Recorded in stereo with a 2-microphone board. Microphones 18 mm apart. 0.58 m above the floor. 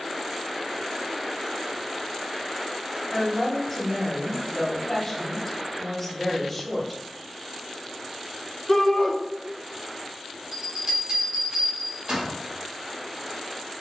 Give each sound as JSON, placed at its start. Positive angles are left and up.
{"t": 3.1, "sound": "a woman speaking", "side_deg": 10, "distance_m": 0.8}
{"t": 8.7, "sound": "a shout", "side_deg": 20, "distance_m": 0.6}
{"t": 10.5, "sound": "a bell", "side_deg": -55, "distance_m": 1.5}